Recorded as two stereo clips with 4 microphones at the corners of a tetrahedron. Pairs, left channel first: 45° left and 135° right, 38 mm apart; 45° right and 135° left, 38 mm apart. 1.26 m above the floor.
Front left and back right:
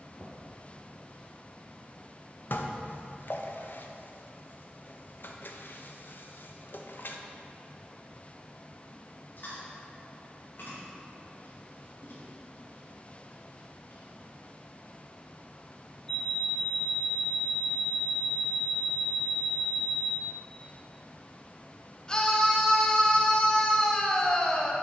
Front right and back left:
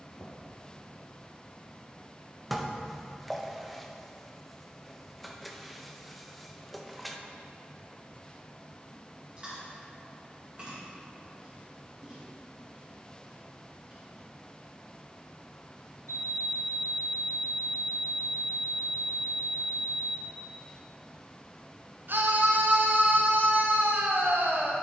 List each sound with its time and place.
0.1 s footsteps: 10° right, 1.7 m
2.5 s dishes clattering: 40° left, 0.5 m
9.4 s chewing: 65° left, 2.5 m
16.1 s an alarm clock: 125° left, 1.2 m
22.1 s a scream: 115° left, 1.1 m